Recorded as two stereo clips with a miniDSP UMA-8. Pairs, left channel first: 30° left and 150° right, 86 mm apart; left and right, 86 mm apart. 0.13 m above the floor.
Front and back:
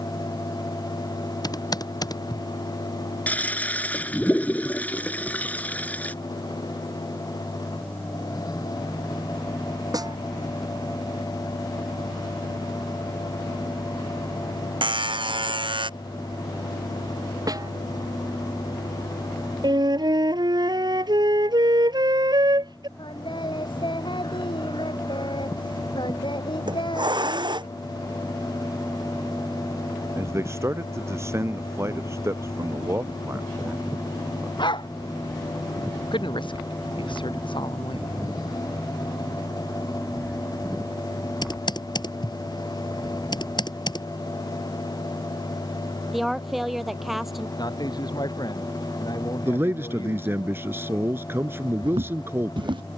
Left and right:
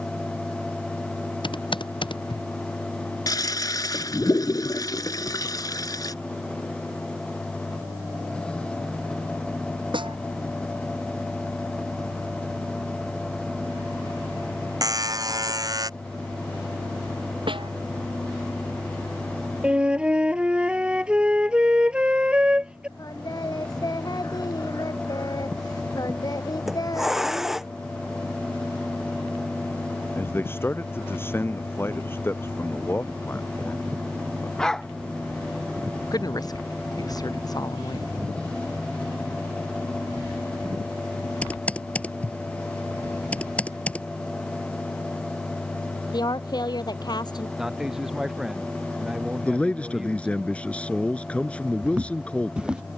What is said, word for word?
As they started to descend the flight of steps from the loft platform. Couldn't risk it, he asserted solemnly. The art failure that cast him. Dante's is my friend, and I won't. The latest of these ambitious souls comes from the Wilson Coal Pit.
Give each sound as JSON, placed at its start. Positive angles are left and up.
{"t": 1.4, "sound": "typing on a keyboard", "azimuth_deg": 70}
{"t": 3.3, "sound": "a toilet flushing", "azimuth_deg": 95}
{"t": 9.9, "sound": "a snare drum", "azimuth_deg": -110}
{"t": 14.8, "sound": "a buzzer", "azimuth_deg": -135}
{"t": 17.5, "sound": "a snare drum", "azimuth_deg": -105}
{"t": 19.6, "sound": "a flute", "azimuth_deg": -165}
{"t": 23.0, "sound": "singing", "azimuth_deg": 45}
{"t": 26.6, "sound": "a hiss", "azimuth_deg": -175}
{"t": 30.1, "sound": "a man speaking", "azimuth_deg": 155}
{"t": 34.6, "sound": "a dog barking", "azimuth_deg": 5}
{"t": 36.1, "sound": "a woman speaking", "azimuth_deg": 45}
{"t": 41.4, "sound": "typing on a keyboard", "azimuth_deg": 15}
{"t": 46.1, "sound": "a woman speaking", "azimuth_deg": 125}
{"t": 47.6, "sound": "a man speaking", "azimuth_deg": -5}
{"t": 49.4, "sound": "a man speaking", "azimuth_deg": 160}
{"t": 51.8, "sound": "footsteps", "azimuth_deg": -170}